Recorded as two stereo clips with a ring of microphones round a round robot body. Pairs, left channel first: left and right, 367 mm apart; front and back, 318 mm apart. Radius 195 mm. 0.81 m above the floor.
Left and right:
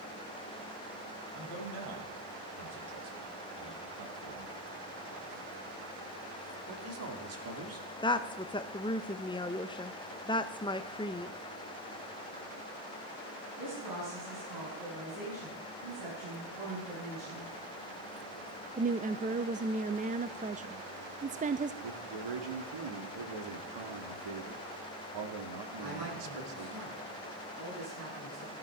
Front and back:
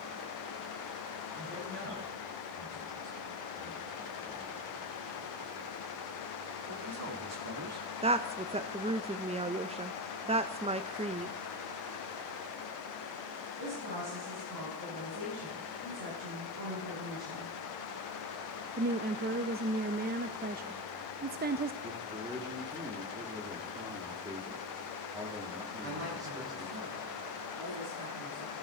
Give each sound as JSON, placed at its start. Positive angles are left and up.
{"t": 1.3, "sound": "a man speaking", "azimuth_deg": -115, "distance_m": 5.5}
{"t": 6.7, "sound": "a man speaking", "azimuth_deg": -140, "distance_m": 2.5}
{"t": 8.0, "sound": "a woman speaking", "azimuth_deg": 145, "distance_m": 0.7}
{"t": 13.6, "sound": "a woman speaking", "azimuth_deg": -125, "distance_m": 6.5}
{"t": 18.8, "sound": "a woman speaking", "azimuth_deg": -145, "distance_m": 0.6}
{"t": 21.8, "sound": "a man speaking", "azimuth_deg": -100, "distance_m": 1.9}
{"t": 25.8, "sound": "a man speaking", "azimuth_deg": -125, "distance_m": 10.0}